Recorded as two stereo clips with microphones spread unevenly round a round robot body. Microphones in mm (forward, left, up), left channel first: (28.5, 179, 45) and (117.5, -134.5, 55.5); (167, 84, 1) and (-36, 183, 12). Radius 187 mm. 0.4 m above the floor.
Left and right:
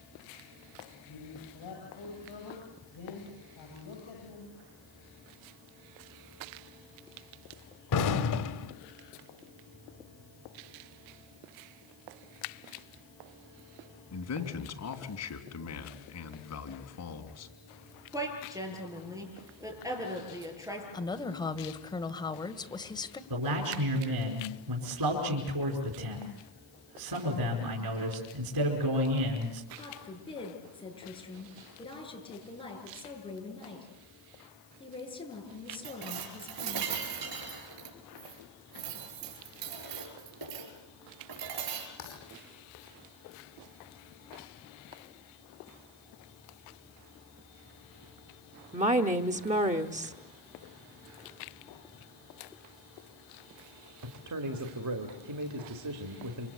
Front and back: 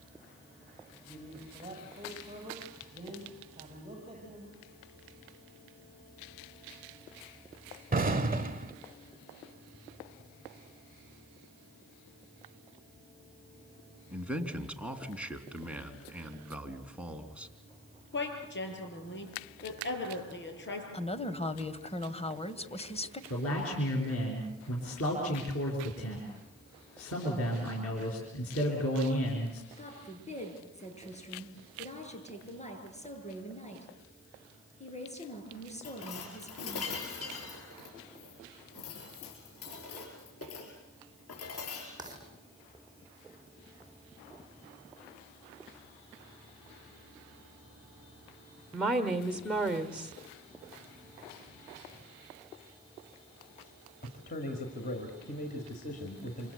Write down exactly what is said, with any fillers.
Inventions often shift demand and value follows. Quite gentlemanly, but evidently a trifle. Another hobby of Colonel Howard's was his fa- The Latchmere men went slouching towards the tent. Some of them, I noticed, instead of going in... God forbid, said Tristram, that I should take the life of so brave a knight. He raised him up and restored him to his friend. My name is Marius. Turnings up the river, he made his decision with an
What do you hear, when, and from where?
1.1 s a man speaking: 90° left, 9 m
7.9 s an explosion: 105° left, 1.7 m
14.1 s a man speaking: 70° left, 3.5 m
18.1 s a woman speaking: 5° left, 8 m
20.9 s a woman speaking: 30° left, 2.5 m
23.3 s a man speaking: 70° right, 5.5 m
29.8 s a woman speaking: 30° left, 8 m
35.8 s dishes clattering: 65° right, 5.5 m
42.0 s writing: 80° left, 9.5 m
48.7 s a woman speaking: 120° right, 1.2 m
54.0 s a man speaking: 75° right, 1.8 m